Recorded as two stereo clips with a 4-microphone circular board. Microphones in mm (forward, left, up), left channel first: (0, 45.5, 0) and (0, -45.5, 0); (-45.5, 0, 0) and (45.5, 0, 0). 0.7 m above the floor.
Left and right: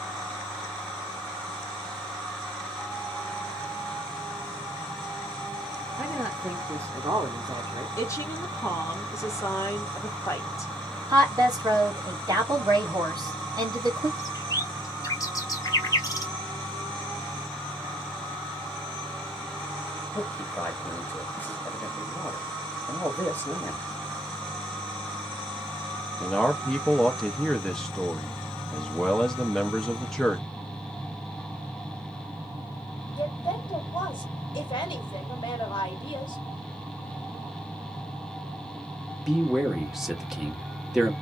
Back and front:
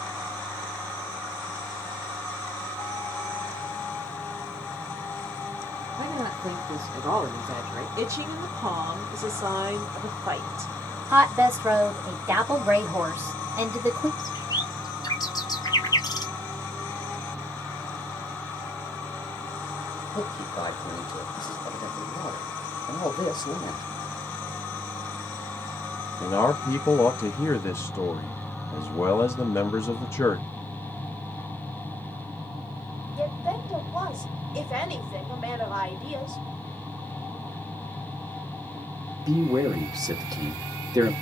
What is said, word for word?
I do not think this at all exaggerate. Itching in the palm is a sign of a fight. Hot Bess rode a dapple gray horse into the quick. Look, you five points of this is evidently water. All this land. And our people ought to hear this story, as well as the members of the church. The Bender was, if anything, a man of ideas. Be wary, said the king. There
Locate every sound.
6.0 s a man speaking: 5° right, 1.1 m; by 7.9 s 80° right, 1.2 m
8.0 s a woman speaking: 45° left, 1.0 m
11.1 s a woman speaking: 65° right, 1.4 m
14.2 s a bird: 135° left, 1.0 m
20.1 s a man speaking: 155° left, 1.1 m
26.2 s a man speaking: 170° left, 0.5 m
33.2 s a woman speaking: 105° left, 1.3 m
39.3 s a man speaking: 5° right, 1.0 m